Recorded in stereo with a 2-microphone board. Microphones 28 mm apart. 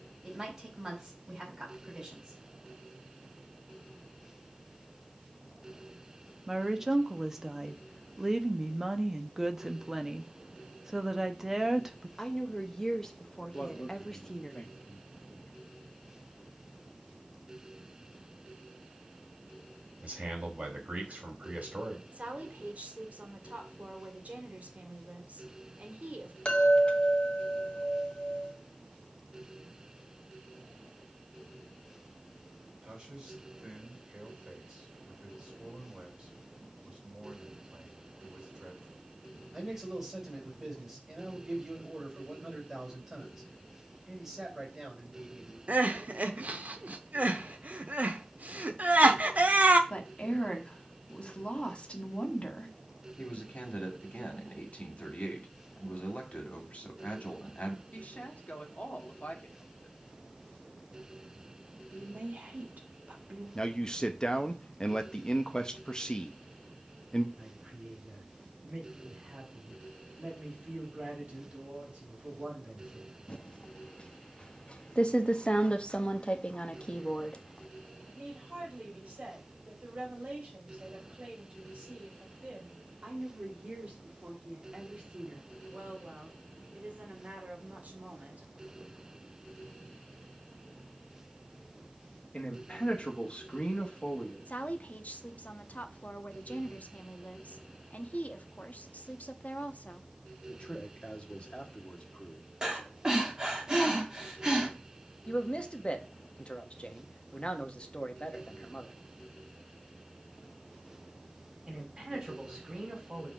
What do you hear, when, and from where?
0.2 s a woman speaking: 25° right (ahead or behind), 4 m
6.5 s a woman speaking: 10° right (ahead or behind), 0.8 m
12.2 s a woman speaking: 15° left (ahead or behind), 0.8 m
13.5 s a man speaking: 50° left (ahead or behind), 0.9 m
20.0 s a man speaking: 60° right (ahead or behind), 1.9 m
22.1 s a woman speaking: 65° right (ahead or behind), 1.8 m
26.4 s a chime: 35° left (ahead or behind), 1.5 m
32.8 s a man speaking: 30° right (ahead or behind), 3 m
39.5 s a man speaking: 15° right (ahead or behind), 3.5 m
45.7 s crying: 65° right (ahead or behind), 0.8 m
49.9 s a woman speaking: 45° left (ahead or behind), 1.6 m
53.2 s a man speaking: 50° left (ahead or behind), 2.5 m
57.9 s a woman speaking: 60° left (ahead or behind), 1.6 m
61.9 s a woman speaking: 65° right (ahead or behind), 1.7 m
63.5 s a man speaking: 25° left (ahead or behind), 0.5 m
67.3 s a man speaking: 40° right (ahead or behind), 4.5 m
73.3 s typing on a keyboard: 35° left (ahead or behind), 0.7 m
78.1 s a woman speaking: 50° right (ahead or behind), 4.5 m
83.0 s a woman speaking: 45° right (ahead or behind), 2 m
85.7 s a woman speaking: 55° right (ahead or behind), 1.8 m
92.3 s a man speaking: 40° left (ahead or behind), 1.1 m
94.5 s a woman speaking: 60° left (ahead or behind), 0.9 m
100.5 s a man speaking: 40° left (ahead or behind), 1.3 m
102.6 s breathing: 25° right (ahead or behind), 1.9 m
105.3 s a man speaking: 40° left (ahead or behind), 1.1 m
111.7 s a man speaking: 25° right (ahead or behind), 4 m